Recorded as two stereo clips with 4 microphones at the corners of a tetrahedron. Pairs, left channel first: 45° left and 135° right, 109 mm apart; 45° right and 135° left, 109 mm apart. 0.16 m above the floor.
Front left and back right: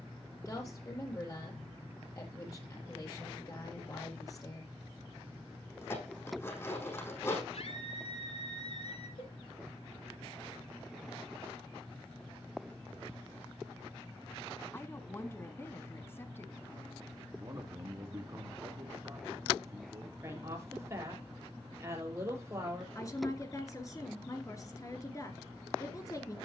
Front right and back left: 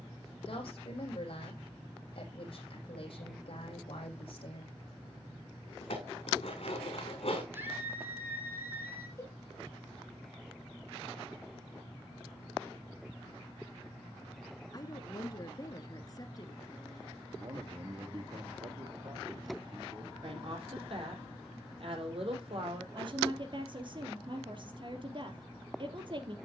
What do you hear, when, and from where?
0.5 s a woman speaking: 15° right, 6 m
5.8 s dishes clattering: 20° right, 7 m
7.5 s a scream: 65° left, 5 m
9.2 s a cowbell: 15° left, 3 m
14.7 s a woman speaking: 10° right, 1.9 m
17.3 s a man speaking: 170° left, 2.5 m
20.2 s a woman speaking: 160° left, 4.5 m
22.9 s a woman speaking: 100° left, 3 m